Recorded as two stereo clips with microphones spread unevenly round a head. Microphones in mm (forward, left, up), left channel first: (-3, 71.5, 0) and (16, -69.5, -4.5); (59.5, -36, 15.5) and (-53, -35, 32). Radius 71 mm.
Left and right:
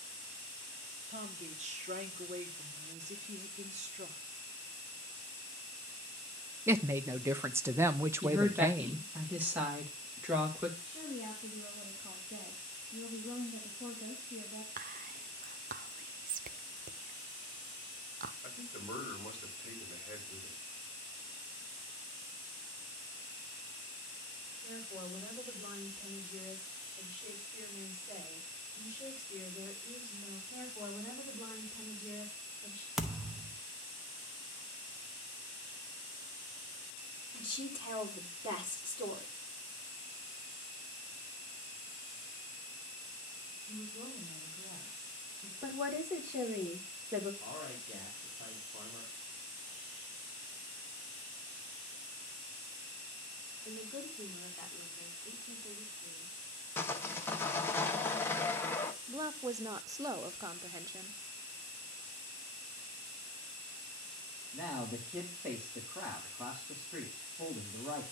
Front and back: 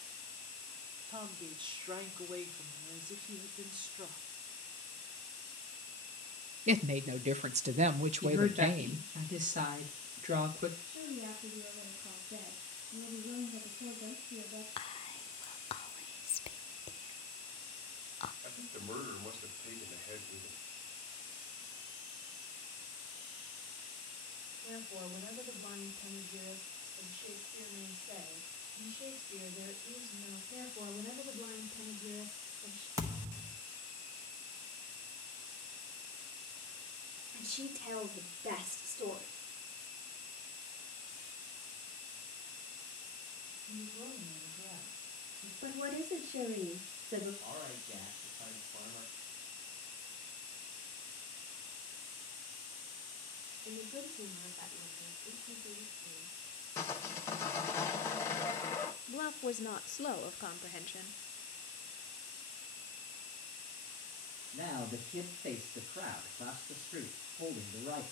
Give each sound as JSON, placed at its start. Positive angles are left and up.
{"t": 1.1, "sound": "a woman speaking", "azimuth_deg": -130, "distance_m": 1.8}
{"t": 6.7, "sound": "a woman speaking", "azimuth_deg": -160, "distance_m": 0.6}
{"t": 8.2, "sound": "a woman speaking", "azimuth_deg": -165, "distance_m": 1.9}
{"t": 10.8, "sound": "a woman speaking", "azimuth_deg": 180, "distance_m": 2.5}
{"t": 14.8, "sound": "whispering", "azimuth_deg": -45, "distance_m": 0.6}
{"t": 18.4, "sound": "a man speaking", "azimuth_deg": 150, "distance_m": 4.5}
{"t": 24.6, "sound": "a woman speaking", "azimuth_deg": 170, "distance_m": 4.0}
{"t": 30.5, "sound": "a woman speaking", "azimuth_deg": 170, "distance_m": 4.5}
{"t": 33.0, "sound": "a thud", "azimuth_deg": -170, "distance_m": 1.0}
{"t": 37.3, "sound": "a woman speaking", "azimuth_deg": 155, "distance_m": 3.0}
{"t": 43.7, "sound": "a woman speaking", "azimuth_deg": 145, "distance_m": 4.0}
{"t": 45.6, "sound": "a woman speaking", "azimuth_deg": -155, "distance_m": 2.0}
{"t": 47.4, "sound": "a man speaking", "azimuth_deg": 145, "distance_m": 3.5}
{"t": 53.6, "sound": "a woman speaking", "azimuth_deg": 175, "distance_m": 3.0}
{"t": 56.8, "sound": "sawing", "azimuth_deg": 60, "distance_m": 0.8}
{"t": 59.1, "sound": "a woman speaking", "azimuth_deg": -15, "distance_m": 0.7}
{"t": 64.5, "sound": "a man speaking", "azimuth_deg": 180, "distance_m": 2.5}